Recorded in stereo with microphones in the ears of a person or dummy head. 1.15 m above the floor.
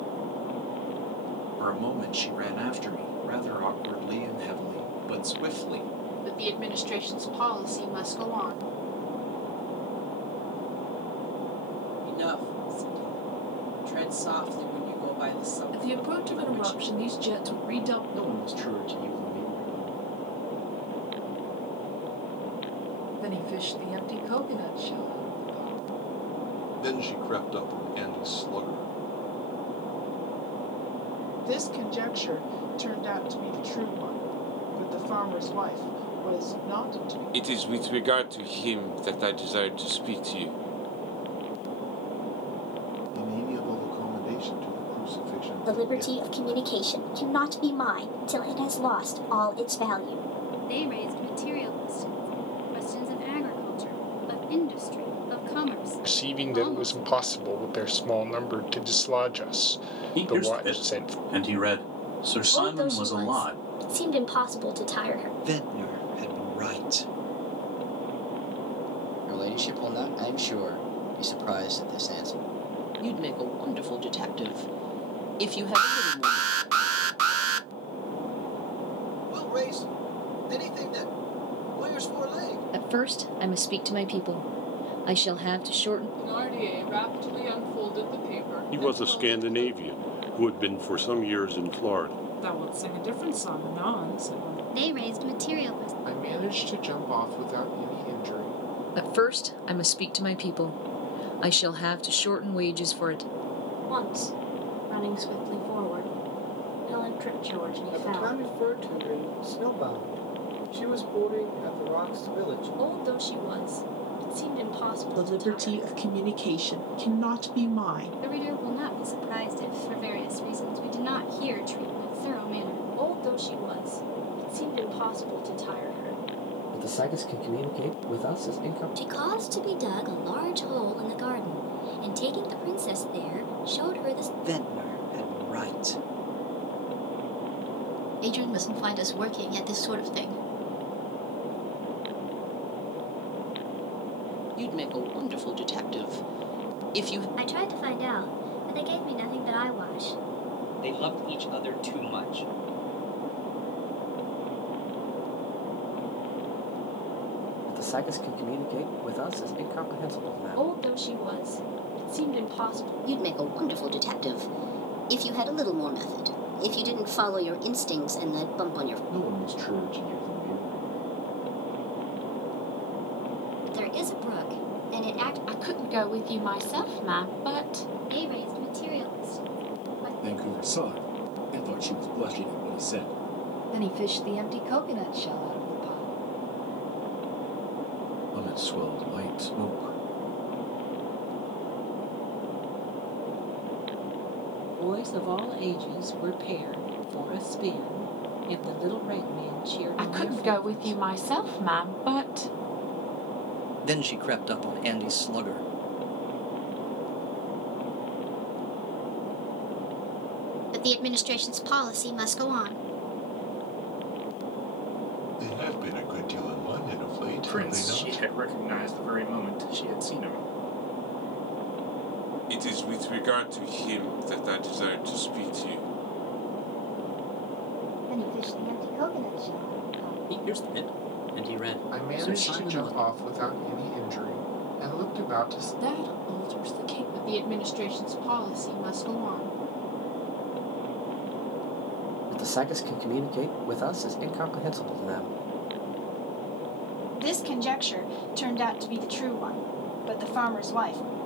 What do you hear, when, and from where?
1.6 s a man speaking: 60° right (ahead or behind), 1.6 m
6.2 s a woman speaking: 10° right (ahead or behind), 2 m
12.0 s a woman speaking: 65° right (ahead or behind), 1.7 m
15.7 s a woman speaking: 55° right (ahead or behind), 1.5 m
18.1 s a man speaking: 25° right (ahead or behind), 2 m
23.2 s a woman speaking: 45° right (ahead or behind), 1.9 m
26.8 s a man speaking: 25° left (ahead or behind), 1.3 m
31.4 s a woman speaking: 20° right (ahead or behind), 1.4 m
37.3 s a man speaking: 30° right (ahead or behind), 0.5 m
43.1 s a man speaking: 40° right (ahead or behind), 1.1 m
45.7 s a woman speaking: 20° left (ahead or behind), 1.0 m
50.6 s a woman speaking: 45° left (ahead or behind), 0.7 m
56.0 s a man speaking: 5° left (ahead or behind), 0.8 m
60.1 s a man speaking: 20° right (ahead or behind), 1.9 m
62.5 s a woman speaking: 75° right (ahead or behind), 2 m
65.4 s a man speaking: 35° right (ahead or behind), 0.8 m
69.3 s a man speaking: 20° right (ahead or behind), 0.9 m
73.0 s a woman speaking: 5° right (ahead or behind), 0.5 m
75.8 s an alarm: 80° right, 0.5 m
79.3 s a man speaking: 60° right (ahead or behind), 1.0 m
82.7 s a woman speaking: 40° right (ahead or behind), 0.8 m
86.2 s a woman speaking: 50° right (ahead or behind), 2.5 m
88.7 s a man speaking: 15° left (ahead or behind), 0.5 m
92.4 s a woman speaking: 75° right (ahead or behind), 1.7 m
94.7 s a woman speaking: 65° right (ahead or behind), 0.7 m
96.0 s a man speaking: 35° right (ahead or behind), 1.2 m
99.0 s a woman speaking: 70° left (ahead or behind), 0.6 m
103.9 s a woman speaking: 25° right (ahead or behind), 2.5 m
107.9 s a man speaking: 55° right (ahead or behind), 2.5 m
112.8 s a woman speaking: 55° right (ahead or behind), 1.1 m
115.2 s a woman speaking: 70° right (ahead or behind), 0.6 m
118.2 s a woman speaking: 15° right (ahead or behind), 1.2 m
123.0 s a woman speaking: 60° right (ahead or behind), 2.5 m
126.7 s a man speaking: 40° left (ahead or behind), 1.3 m
129.0 s a woman speaking: 55° right (ahead or behind), 1.0 m
134.4 s a man speaking: 15° right (ahead or behind), 0.7 m
138.2 s a woman speaking: 75° right (ahead or behind), 1.3 m
144.6 s a woman speaking: 5° right (ahead or behind), 0.6 m
147.4 s a woman speaking: 60° right (ahead or behind), 0.9 m
150.8 s a man speaking: 35° left (ahead or behind), 1.1 m
157.7 s a man speaking: 10° left (ahead or behind), 0.6 m
160.6 s a woman speaking: 50° right (ahead or behind), 2 m
163.1 s a woman speaking: 15° right (ahead or behind), 0.6 m
169.1 s a man speaking: 70° right (ahead or behind), 1.1 m
173.7 s a woman speaking: 90° right, 1.4 m
175.5 s a woman speaking: 5° right (ahead or behind), 0.9 m
178.1 s a woman speaking: 25° right (ahead or behind), 2.5 m
180.2 s a man speaking: 80° right, 2 m
183.7 s a woman speaking: 35° right (ahead or behind), 1.1 m
188.3 s a man speaking: 20° right (ahead or behind), 1.2 m
194.8 s a woman speaking: 25° right (ahead or behind), 0.9 m
200.0 s a woman speaking: 10° right (ahead or behind), 1.0 m
203.8 s a man speaking: 45° right (ahead or behind), 0.6 m
210.7 s a woman speaking: 60° right (ahead or behind), 1.0 m
215.4 s a man speaking: 25° right (ahead or behind), 3 m
217.4 s a man speaking: 70° right (ahead or behind), 2.0 m
222.5 s a man speaking: 65° right (ahead or behind), 1.3 m
228.1 s a woman speaking: 45° right (ahead or behind), 0.7 m
230.3 s a man speaking: 20° left (ahead or behind), 0.6 m
231.9 s a man speaking: 20° right (ahead or behind), 2.5 m
235.8 s a woman speaking: 75° right (ahead or behind), 2 m
237.1 s a woman speaking: 30° right (ahead or behind), 1.3 m
242.3 s a man speaking: 15° right (ahead or behind), 0.9 m
247.2 s a woman speaking: 5° left (ahead or behind), 2 m